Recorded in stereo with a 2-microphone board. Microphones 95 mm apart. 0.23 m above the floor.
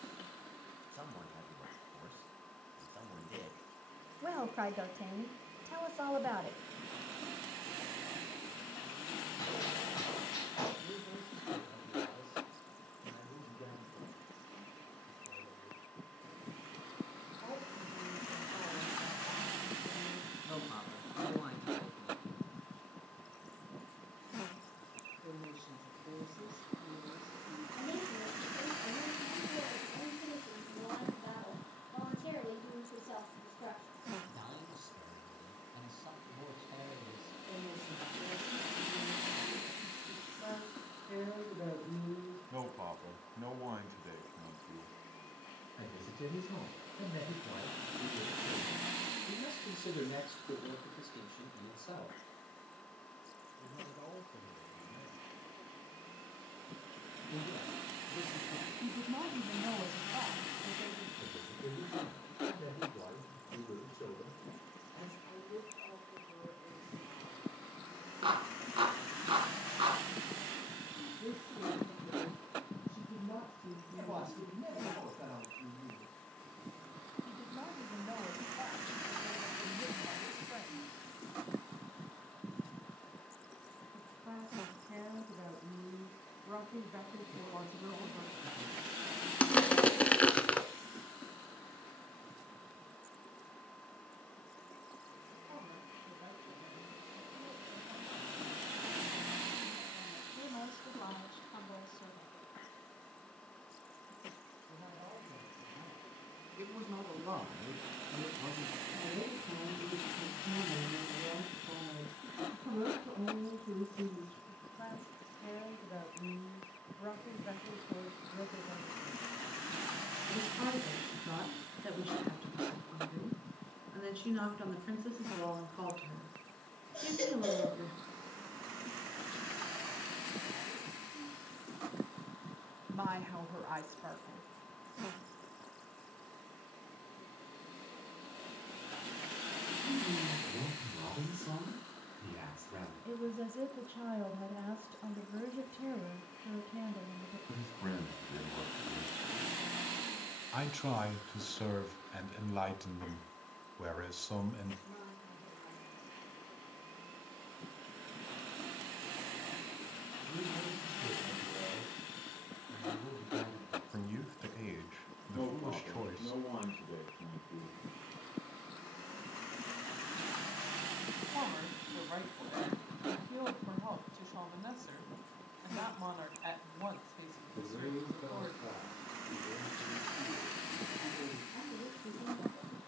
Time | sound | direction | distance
0.9 | a man speaking | 20° right (ahead or behind) | 1.5 m
4.2 | a woman speaking | 25° right (ahead or behind) | 1.0 m
9.4 | a gunshot | 45° left (ahead or behind) | 7.5 m
10.8 | a man speaking | 50° left (ahead or behind) | 5.5 m
17.2 | a woman speaking | 25° left (ahead or behind) | 7.5 m
20.5 | a man speaking | 15° left (ahead or behind) | 2 m
25.2 | a woman speaking | 50° right (ahead or behind) | 3 m
27.8 | a woman speaking | 60° left (ahead or behind) | 5.5 m
34.3 | a man speaking | 50° right (ahead or behind) | 1.5 m
37.5 | a woman speaking | 30° right (ahead or behind) | 5 m
40.1 | a woman speaking | 15° left (ahead or behind) | 5 m
42.5 | a man speaking | 30° right (ahead or behind) | 1.3 m
45.8 | a man speaking | 45° left (ahead or behind) | 3 m
49.3 | a man speaking | 60° left (ahead or behind) | 4 m
53.6 | a man speaking | 50° left (ahead or behind) | 3 m
57.3 | a man speaking | 65° left (ahead or behind) | 3.5 m
58.8 | a woman speaking | 30° right (ahead or behind) | 1.4 m
61.2 | a man speaking | 35° left (ahead or behind) | 8 m
65.2 | a woman speaking | 50° left (ahead or behind) | 6.5 m
68.2 | a clap | 60° right (ahead or behind) | 2.5 m
71.2 | a woman speaking | 35° left (ahead or behind) | 6 m
73.9 | a woman speaking | 10° right (ahead or behind) | 6.5 m
77.2 | a woman speaking | 5° left (ahead or behind) | 1.0 m
83.9 | a woman speaking | 20° right (ahead or behind) | 1.5 m
87.3 | a woman speaking | 25° left (ahead or behind) | 2 m
89.4 | crushing | 15° left (ahead or behind) | 0.7 m
95.3 | a woman speaking | 45° right (ahead or behind) | 4 m
100.3 | a woman speaking | 50° left (ahead or behind) | 1.8 m
104.7 | a man speaking | 55° right (ahead or behind) | 2.5 m
106.6 | a man speaking | 25° right (ahead or behind) | 2 m
108.9 | a woman speaking | 35° right (ahead or behind) | 1.9 m
114.5 | a woman speaking | 25° left (ahead or behind) | 1.1 m
120.3 | a woman speaking | 10° right (ahead or behind) | 3.5 m
126.9 | a baby crying | 10° left (ahead or behind) | 4.5 m
132.9 | a woman speaking | 25° right (ahead or behind) | 1.2 m
139.8 | a man speaking | 20° right (ahead or behind) | 6.5 m
143.1 | a woman speaking | 20° right (ahead or behind) | 1.0 m
147.5 | a man speaking | 30° left (ahead or behind) | 1.6 m
150.5 | a man speaking | centre (ahead or behind) | 1.0 m
154.8 | a woman speaking | 75° left (ahead or behind) | 4 m
160.3 | a man speaking | 35° left (ahead or behind) | 1.8 m
163.9 | a man speaking | 5° right (ahead or behind) | 1.1 m
165.3 | a man speaking | 60° left (ahead or behind) | 4 m
171.2 | a woman speaking | 40° right (ahead or behind) | 1.5 m
177.5 | a man speaking | 40° left (ahead or behind) | 6 m
181.5 | a woman speaking | 70° left (ahead or behind) | 5 m